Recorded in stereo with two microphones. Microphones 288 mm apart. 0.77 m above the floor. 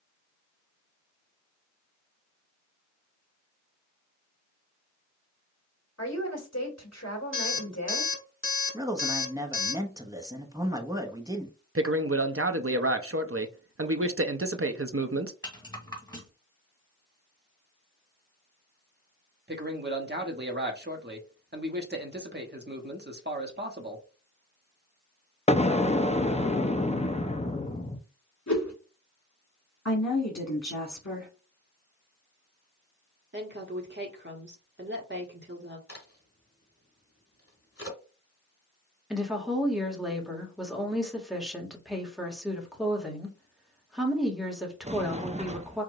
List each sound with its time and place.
6.0 s a woman speaking: 60° left (ahead or behind), 2.5 m
7.3 s an alarm clock: 45° right (ahead or behind), 1.4 m
8.7 s a man speaking: 10° right (ahead or behind), 0.9 m
11.8 s a man speaking: 50° right (ahead or behind), 0.6 m
15.4 s a rattle: 15° left (ahead or behind), 1.6 m
19.5 s a man speaking: 35° right (ahead or behind), 1.2 m
25.5 s an explosion: 25° left (ahead or behind), 0.6 m
28.5 s a whoosh: 70° left (ahead or behind), 2.5 m
29.9 s a woman speaking: 70° left (ahead or behind), 1.4 m
33.3 s a woman speaking: 40° right (ahead or behind), 1.4 m
35.9 s a crack: 45° left (ahead or behind), 3 m
39.1 s a woman speaking: centre (ahead or behind), 1.4 m
44.8 s a sliding door: 25° right (ahead or behind), 0.5 m